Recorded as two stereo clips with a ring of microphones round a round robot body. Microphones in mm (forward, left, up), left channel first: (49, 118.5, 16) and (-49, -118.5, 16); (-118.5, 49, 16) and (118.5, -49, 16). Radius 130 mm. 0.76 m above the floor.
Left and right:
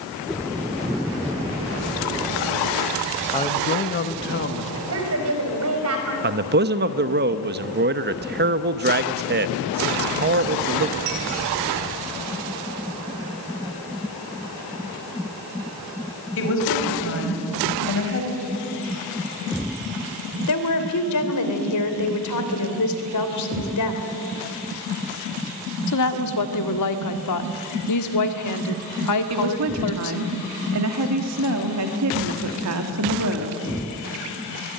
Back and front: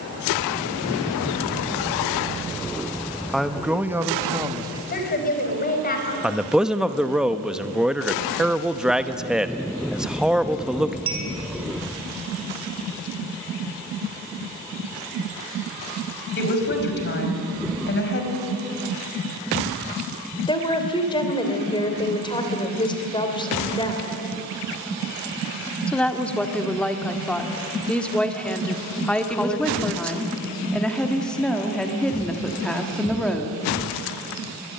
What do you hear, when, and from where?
3.3 s a man speaking: 70° left, 1.0 m; by 4.8 s 50° left, 1.7 m
4.9 s a woman speaking: 145° right, 5 m
6.2 s a man speaking: 110° right, 0.9 m
11.1 s a clink: 90° right, 3.5 m
16.4 s a woman speaking: 105° left, 4.5 m
20.5 s a woman speaking: 85° left, 3 m
25.9 s a woman speaking: 70° left, 1.7 m
29.3 s a woman speaking: 115° right, 1.8 m